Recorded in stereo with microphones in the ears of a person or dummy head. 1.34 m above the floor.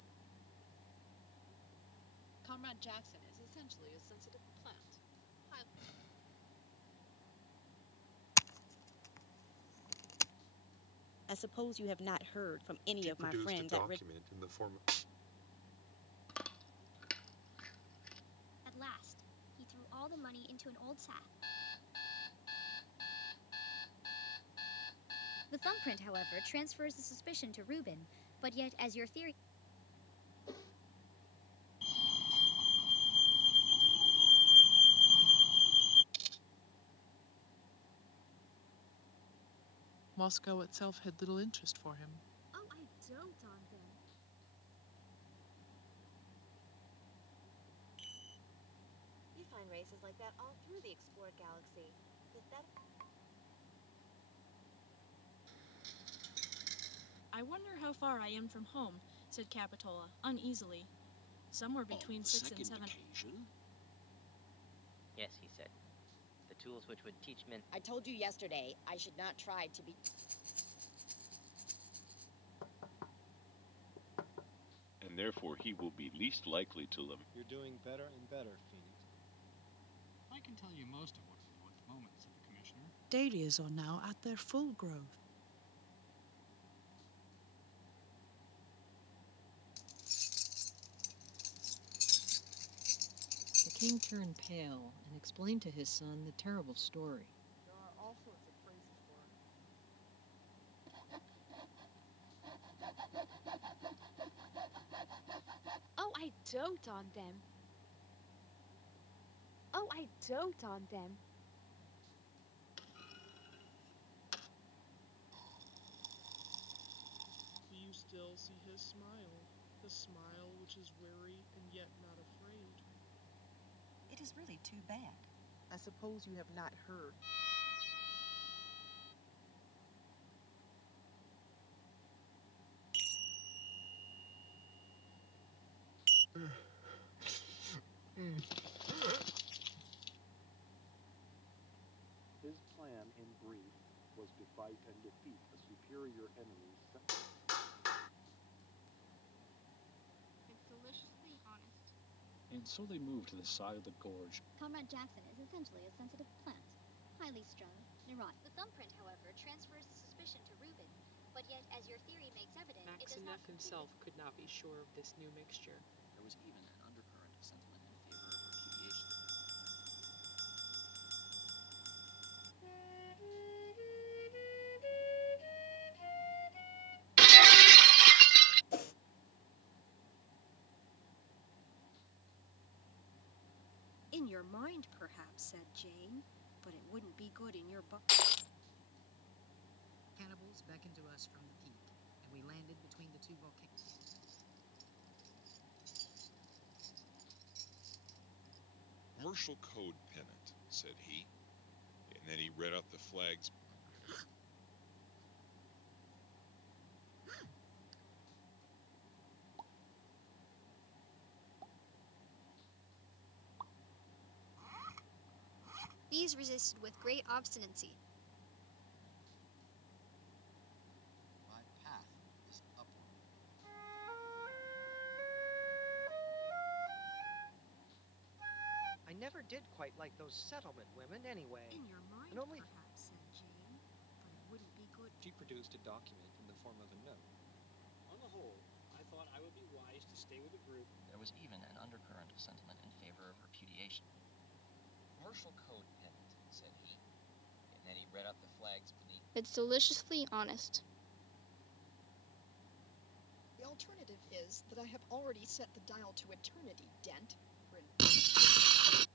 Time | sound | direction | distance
2.4 | a woman speaking | 30° left (ahead or behind) | ?
5.7 | an explosion | 60° left (ahead or behind) | ?
8.4 | scissors | 15° left (ahead or behind) | ?
11.3 | a woman speaking | 30° left (ahead or behind) | ?
13.0 | a man speaking | 80° right | ?
14.9 | a snare drum | 70° right (ahead or behind) | ?
16.3 | chewing | 5° left (ahead or behind) | ?
18.6 | a woman speaking | 85° left | ?
21.4 | an alarm clock | 25° left (ahead or behind) | ?
25.5 | a woman speaking | 50° left (ahead or behind) | ?
30.5 | a whoosh | 20° left (ahead or behind) | ?
31.8 | a fire alarm | 40° left (ahead or behind) | ?
36.1 | a camera shutter | 40° right (ahead or behind) | ?
40.2 | a woman speaking | 85° left | ?
42.5 | a woman speaking | 60° right (ahead or behind) | ?
48.0 | a chime | centre (ahead or behind) | ?
49.4 | a woman speaking | 35° right (ahead or behind) | ?
52.8 | frying | 40° right (ahead or behind) | ?
55.5 | a dropped coin | 75° right (ahead or behind) | ?
57.3 | a woman speaking | 75° left (ahead or behind) | ?
61.9 | a man speaking | 75° left (ahead or behind) | ?
65.2 | a man speaking | 5° left (ahead or behind) | ?
67.7 | a woman speaking | 30° left (ahead or behind) | ?
70.0 | breathing | 5° right (ahead or behind) | ?
72.6 | knocking | 70° left (ahead or behind) | ?
75.0 | a man speaking | 15° left (ahead or behind) | ?
77.3 | a man speaking | 30° right (ahead or behind) | ?
80.3 | a man speaking | 45° left (ahead or behind) | ?
83.1 | a woman speaking | 75° right (ahead or behind) | ?
89.8 | keys jangling | 60° left (ahead or behind) | ?
93.7 | a woman speaking | 55° right (ahead or behind) | ?
97.7 | a woman speaking | 35° right (ahead or behind) | ?
100.9 | sawing | 25° right (ahead or behind) | ?
106.0 | a woman speaking | 5° left (ahead or behind) | ?
109.7 | a woman speaking | 15° left (ahead or behind) | ?
112.8 | a clunk | 75° left (ahead or behind) | ?
115.3 | a pop | 20° right (ahead or behind) | ?
117.7 | a woman speaking | 40° left (ahead or behind) | ?
124.1 | a woman speaking | 35° right (ahead or behind) | ?
125.7 | a woman speaking | 20° left (ahead or behind) | ?
127.2 | a violin | 40° left (ahead or behind) | ?
132.9 | a chime | 55° right (ahead or behind) | ?
136.3 | crying | 35° right (ahead or behind) | ?
138.4 | crumpling | 30° left (ahead or behind) | ?
142.4 | a man speaking | 10° right (ahead or behind) | ?
147.1 | a clap | 70° left (ahead or behind) | ?
150.5 | a woman speaking | 15° right (ahead or behind) | ?
152.5 | a man speaking | 25° left (ahead or behind) | ?
154.6 | a woman speaking | 55° right (ahead or behind) | ?
158.4 | a woman speaking | 20° right (ahead or behind) | ?
162.8 | a woman speaking | 40° right (ahead or behind) | ?
166.1 | a man speaking | 85° left | ?
168.1 | a bell | 10° right (ahead or behind) | ?
172.6 | a flute | 40° left (ahead or behind) | ?
177.2 | breaking glass | 60° right (ahead or behind) | ?
178.7 | a whoosh | 45° left (ahead or behind) | ?
184.1 | a woman speaking | 85° left | ?
188.1 | breaking glass | 25° left (ahead or behind) | ?
190.2 | a man speaking | 55° right (ahead or behind) | ?
193.8 | keys jangling | 80° right | ?
199.2 | a man speaking | 55° left (ahead or behind) | ?
203.7 | a zipper | 80° right | ?
209.6 | a pop | 35° right (ahead or behind) | ?
214.6 | a zipper | 15° right (ahead or behind) | ?
216.1 | a woman speaking | 75° right (ahead or behind) | ?
221.5 | a man speaking | 75° right (ahead or behind) | ?
223.6 | a flute | 20° right (ahead or behind) | ?
229.1 | a man speaking | 5° right (ahead or behind) | ?
231.7 | a woman speaking | 75° left (ahead or behind) | ?
235.2 | a man speaking | 35° right (ahead or behind) | ?
238.1 | a man speaking | 55° left (ahead or behind) | ?
241.1 | a man speaking | 5° left (ahead or behind) | ?
245.2 | a man speaking | 20° left (ahead or behind) | ?
249.3 | a woman speaking | 25° right (ahead or behind) | ?
253.6 | a woman speaking | 40° left (ahead or behind) | ?
258.0 | breaking glass | 35° right (ahead or behind) | ?